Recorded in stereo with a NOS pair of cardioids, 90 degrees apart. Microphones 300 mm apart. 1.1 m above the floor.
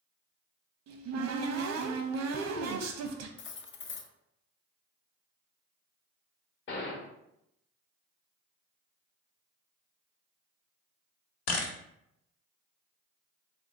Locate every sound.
0.9 s a cupboard door: 60° right, 0.7 m
3.4 s cutlery clinking: 45° left, 0.6 m
6.7 s a gunshot: 40° left, 1.0 m
11.5 s a camera shutter: 60° left, 1.0 m